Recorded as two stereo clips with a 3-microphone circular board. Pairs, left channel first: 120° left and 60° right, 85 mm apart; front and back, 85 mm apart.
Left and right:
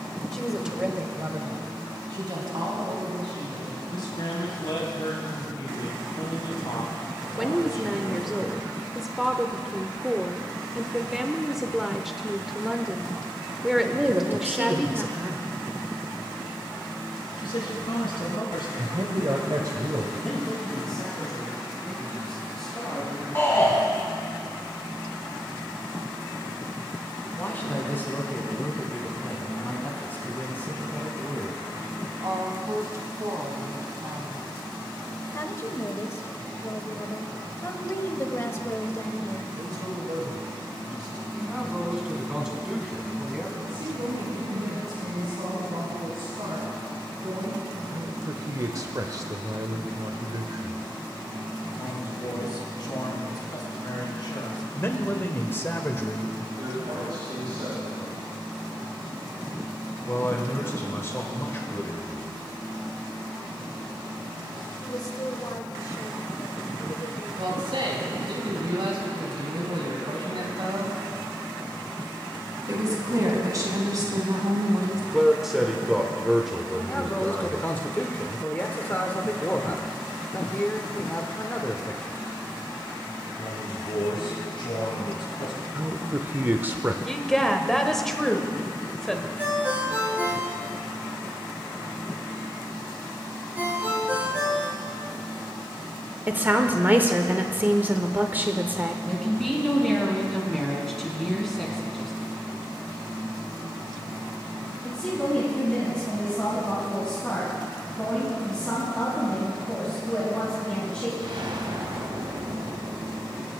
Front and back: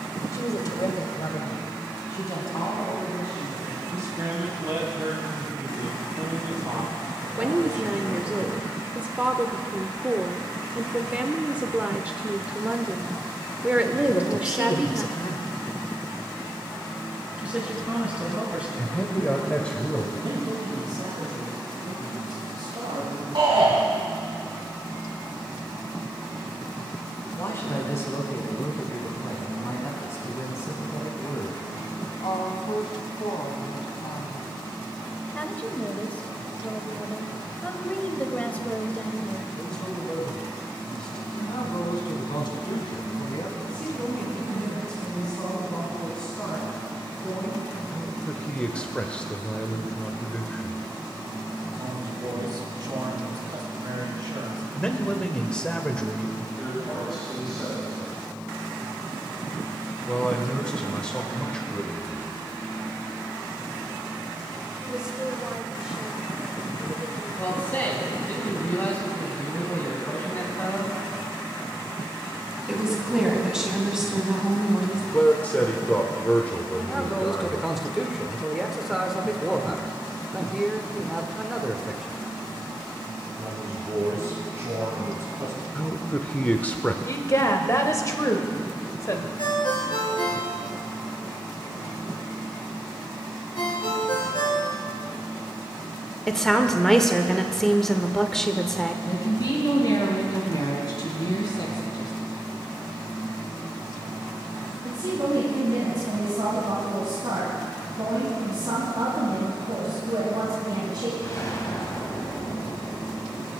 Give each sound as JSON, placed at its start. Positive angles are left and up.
{"t": 0.3, "sound": "a woman speaking", "azimuth_deg": 40, "distance_m": 1.9}
{"t": 3.9, "sound": "a man speaking", "azimuth_deg": 135, "distance_m": 3.5}
{"t": 7.4, "sound": "a woman speaking", "azimuth_deg": -140, "distance_m": 0.8}
{"t": 14.0, "sound": "a woman speaking", "azimuth_deg": -10, "distance_m": 1.4}
{"t": 17.4, "sound": "a man speaking", "azimuth_deg": 105, "distance_m": 4.5}
{"t": 18.8, "sound": "a man speaking", "azimuth_deg": -70, "distance_m": 1.4}
{"t": 20.2, "sound": "a man speaking", "azimuth_deg": -155, "distance_m": 6.0}
{"t": 23.4, "sound": "a shout", "azimuth_deg": 180, "distance_m": 3.0}
{"t": 27.4, "sound": "a man speaking", "azimuth_deg": 55, "distance_m": 3.5}
{"t": 32.2, "sound": "a woman speaking", "azimuth_deg": -15, "distance_m": 2.5}
{"t": 35.3, "sound": "a woman speaking", "azimuth_deg": 70, "distance_m": 1.4}
{"t": 39.6, "sound": "a man speaking", "azimuth_deg": -75, "distance_m": 2.0}
{"t": 41.3, "sound": "a man speaking", "azimuth_deg": 20, "distance_m": 2.5}
{"t": 43.6, "sound": "a woman speaking", "azimuth_deg": -75, "distance_m": 3.5}
{"t": 47.9, "sound": "a man speaking", "azimuth_deg": -70, "distance_m": 1.0}
{"t": 51.8, "sound": "a man speaking", "azimuth_deg": 150, "distance_m": 4.0}
{"t": 54.7, "sound": "a man speaking", "azimuth_deg": 70, "distance_m": 1.4}
{"t": 56.6, "sound": "a man speaking", "azimuth_deg": -85, "distance_m": 5.5}
{"t": 60.1, "sound": "a man speaking", "azimuth_deg": 75, "distance_m": 2.0}
{"t": 64.8, "sound": "a woman speaking", "azimuth_deg": 105, "distance_m": 2.0}
{"t": 67.4, "sound": "a man speaking", "azimuth_deg": -65, "distance_m": 3.5}
{"t": 72.7, "sound": "a woman speaking", "azimuth_deg": -100, "distance_m": 3.0}
{"t": 75.1, "sound": "a man speaking", "azimuth_deg": 15, "distance_m": 1.1}
{"t": 76.8, "sound": "a man speaking", "azimuth_deg": 100, "distance_m": 1.0}
{"t": 83.4, "sound": "a man speaking", "azimuth_deg": 125, "distance_m": 7.0}
{"t": 85.8, "sound": "a man speaking", "azimuth_deg": -40, "distance_m": 0.8}
{"t": 87.0, "sound": "a woman speaking", "azimuth_deg": 35, "distance_m": 1.2}
{"t": 89.4, "sound": "a ringtone", "azimuth_deg": 10, "distance_m": 4.0}
{"t": 96.3, "sound": "a woman speaking", "azimuth_deg": -75, "distance_m": 1.0}
{"t": 99.0, "sound": "a woman speaking", "azimuth_deg": 35, "distance_m": 4.5}
{"t": 104.8, "sound": "a woman speaking", "azimuth_deg": -165, "distance_m": 4.0}
{"t": 111.2, "sound": "an explosion", "azimuth_deg": -50, "distance_m": 1.7}